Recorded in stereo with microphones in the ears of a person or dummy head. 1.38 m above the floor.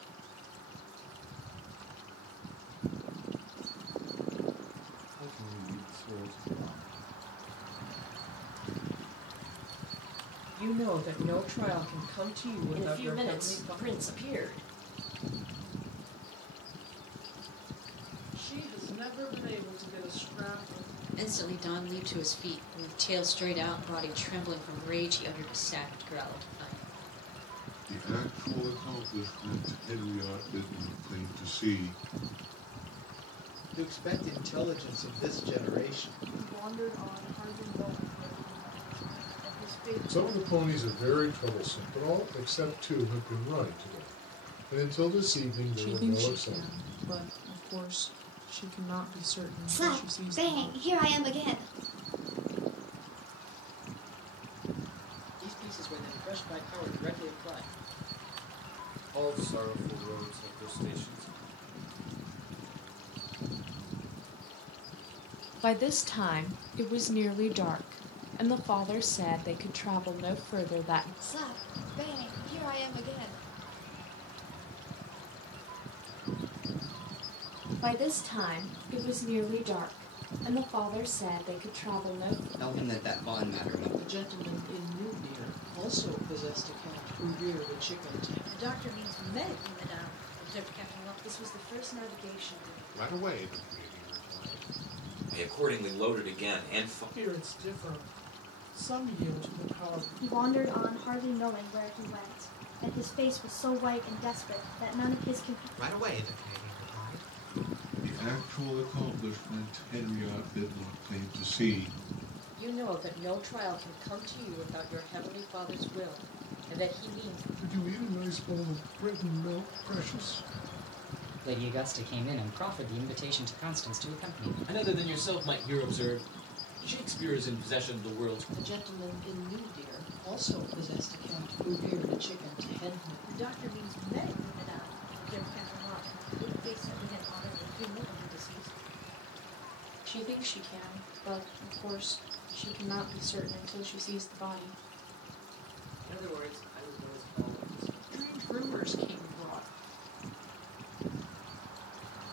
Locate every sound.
5.2 s a man speaking: 45° right (ahead or behind), 0.6 m
10.6 s a woman speaking: 40° right (ahead or behind), 0.6 m
12.8 s a woman speaking: centre (ahead or behind), 1.0 m
18.4 s a woman speaking: 10° right (ahead or behind), 1.3 m
21.2 s a woman speaking: 60° left (ahead or behind), 1.0 m
27.9 s a man speaking: 15° left (ahead or behind), 1.1 m
33.8 s a man speaking: 60° left (ahead or behind), 0.9 m
36.4 s a woman speaking: 10° right (ahead or behind), 1.6 m
40.1 s a man speaking: 60° left (ahead or behind), 0.9 m
45.8 s a woman speaking: 20° right (ahead or behind), 0.6 m
49.7 s a woman speaking: 35° right (ahead or behind), 0.8 m
55.4 s a man speaking: 5° left (ahead or behind), 1.0 m
59.1 s a man speaking: 45° right (ahead or behind), 0.7 m
65.6 s a woman speaking: 50° left (ahead or behind), 0.5 m
71.2 s a woman speaking: 30° left (ahead or behind), 0.8 m
77.8 s a woman speaking: 30° right (ahead or behind), 1.1 m
82.6 s a man speaking: 30° left (ahead or behind), 1.2 m
84.0 s a woman speaking: 15° right (ahead or behind), 1.0 m
88.5 s a woman speaking: centre (ahead or behind), 1.1 m
91.2 s a woman speaking: centre (ahead or behind), 0.8 m
92.9 s a man speaking: 65° left (ahead or behind), 1.0 m
95.3 s a man speaking: 45° right (ahead or behind), 1.2 m
97.2 s a woman speaking: 35° right (ahead or behind), 1.3 m
100.2 s a woman speaking: 55° left (ahead or behind), 0.5 m
105.8 s a man speaking: 75° right (ahead or behind), 0.7 m
108.0 s a man speaking: 10° right (ahead or behind), 1.6 m
112.6 s a woman speaking: 25° right (ahead or behind), 0.9 m
117.6 s a man speaking: 60° left (ahead or behind), 0.8 m
121.4 s a man speaking: 30° right (ahead or behind), 0.7 m
124.7 s a man speaking: 15° left (ahead or behind), 1.3 m
128.6 s a woman speaking: 5° right (ahead or behind), 1.6 m
133.3 s a woman speaking: 5° left (ahead or behind), 0.9 m
140.1 s a woman speaking: centre (ahead or behind), 1.5 m
146.0 s a man speaking: 35° right (ahead or behind), 1.2 m
148.1 s a woman speaking: 25° left (ahead or behind), 1.5 m